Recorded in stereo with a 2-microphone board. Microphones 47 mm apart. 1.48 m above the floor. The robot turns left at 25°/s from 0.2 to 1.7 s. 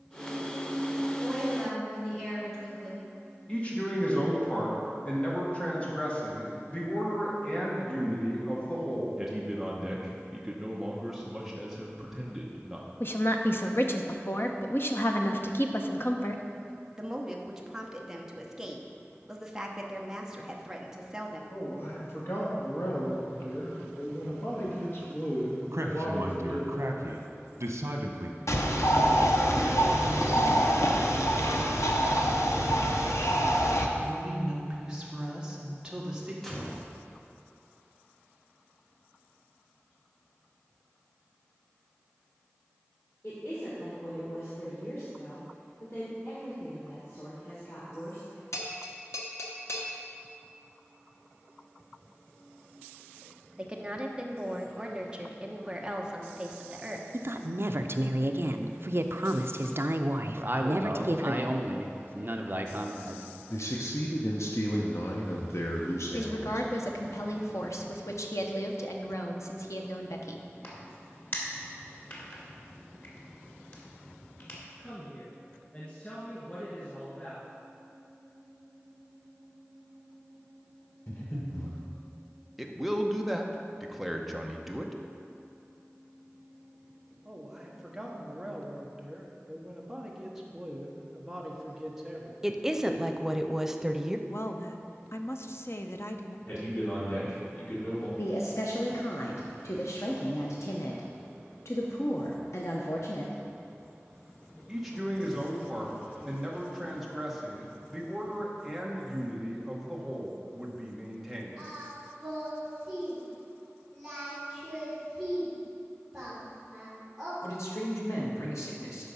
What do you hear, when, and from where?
1.2 s a woman speaking: 5° right (ahead or behind), 3.5 m; by 3.1 s 10° left (ahead or behind), 3.5 m
3.5 s a man speaking: 25° left (ahead or behind), 1.9 m
9.2 s a man speaking: 5° right (ahead or behind), 0.8 m
13.0 s a woman speaking: 50° left (ahead or behind), 0.7 m
17.0 s a woman speaking: 10° right (ahead or behind), 0.8 m
21.5 s a man speaking: 55° left (ahead or behind), 2 m
25.7 s a man speaking: 75° right (ahead or behind), 1.0 m
28.5 s a bird: 80° left, 0.7 m
34.0 s a woman speaking: 15° right (ahead or behind), 1.5 m
36.4 s a gunshot: 5° left (ahead or behind), 1.5 m
43.2 s a woman speaking: 60° left (ahead or behind), 1.9 m
48.5 s a bell: 80° left, 1.1 m
53.6 s a woman speaking: 15° right (ahead or behind), 1.0 m
57.1 s a woman speaking: 55° right (ahead or behind), 0.5 m
60.4 s a man speaking: 45° right (ahead or behind), 0.7 m
63.5 s a man speaking: 75° left (ahead or behind), 0.8 m
66.1 s a woman speaking: 85° left, 1.0 m
70.6 s a crack: 50° left (ahead or behind), 1.9 m
74.8 s a woman speaking: 30° left (ahead or behind), 1.6 m
81.1 s breathing: 60° left (ahead or behind), 1.7 m
82.6 s a man speaking: centre (ahead or behind), 0.8 m
87.2 s a man speaking: 5° right (ahead or behind), 1.2 m
92.4 s a woman speaking: 10° right (ahead or behind), 0.5 m
94.3 s a woman speaking: 60° left (ahead or behind), 0.6 m
96.5 s a man speaking: 75° left (ahead or behind), 3.5 m
98.2 s a woman speaking: 75° left (ahead or behind), 0.8 m
104.7 s a man speaking: centre (ahead or behind), 1.4 m
111.6 s singing: 5° right (ahead or behind), 3.5 m
117.4 s a man speaking: 85° left, 1.9 m